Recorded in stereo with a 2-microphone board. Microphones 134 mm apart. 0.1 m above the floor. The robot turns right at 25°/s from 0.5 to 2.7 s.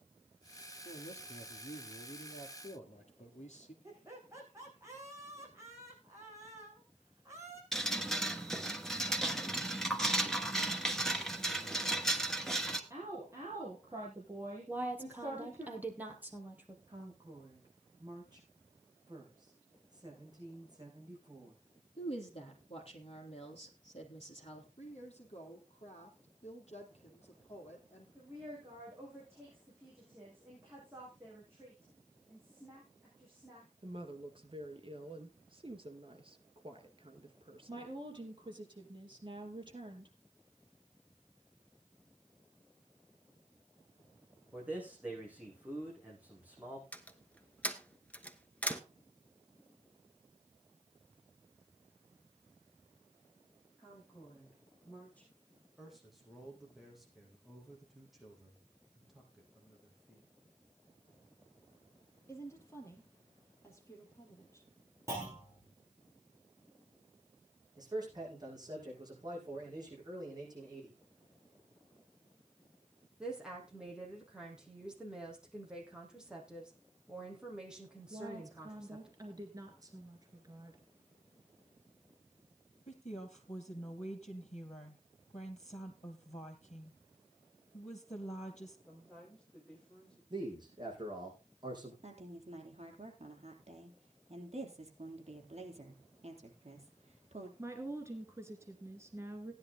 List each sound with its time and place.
0.8 s a man speaking: 65° left, 2.5 m; by 3.7 s 115° left, 2.5 m
3.8 s laughter: 20° right (ahead or behind), 5.5 m
7.7 s dripping: 5° left (ahead or behind), 1.3 m
12.9 s a woman speaking: 20° right (ahead or behind), 3.5 m
14.7 s a woman speaking: 10° right (ahead or behind), 3 m
16.9 s a woman speaking: 30° right (ahead or behind), 7 m
22.0 s a woman speaking: 50° left (ahead or behind), 3 m
24.8 s a woman speaking: 55° left (ahead or behind), 3 m
28.1 s a woman speaking: 20° right (ahead or behind), 6 m
33.8 s a woman speaking: 40° right (ahead or behind), 1.8 m
37.7 s a woman speaking: 35° right (ahead or behind), 3 m
44.5 s a man speaking: 10° right (ahead or behind), 6.5 m
46.9 s a door slam: 10° left (ahead or behind), 1.0 m
53.8 s a woman speaking: 10° left (ahead or behind), 5.5 m
55.8 s a man speaking: centre (ahead or behind), 5 m
62.3 s a woman speaking: 20° left (ahead or behind), 3.5 m
65.1 s a clunk: 20° right (ahead or behind), 8 m
67.8 s a man speaking: 30° right (ahead or behind), 7.5 m
73.2 s a woman speaking: 5° right (ahead or behind), 3.5 m
78.1 s a woman speaking: 25° right (ahead or behind), 1.8 m
82.9 s a woman speaking: 55° left (ahead or behind), 2.5 m
88.9 s a woman speaking: 5° left (ahead or behind), 5.5 m
90.3 s a man speaking: 35° right (ahead or behind), 5.5 m
92.0 s a woman speaking: 50° right (ahead or behind), 3 m
97.6 s a woman speaking: 20° right (ahead or behind), 1.7 m